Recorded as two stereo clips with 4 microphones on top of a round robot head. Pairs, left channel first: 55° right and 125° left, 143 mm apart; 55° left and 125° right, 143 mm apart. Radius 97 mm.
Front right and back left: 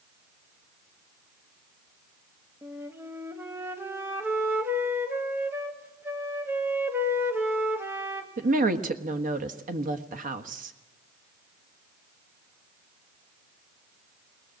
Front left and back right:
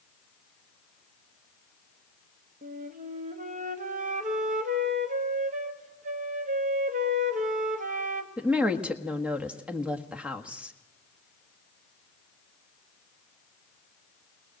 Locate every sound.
2.6 s a flute: 160° right, 1.7 m
8.4 s a woman speaking: 150° left, 1.5 m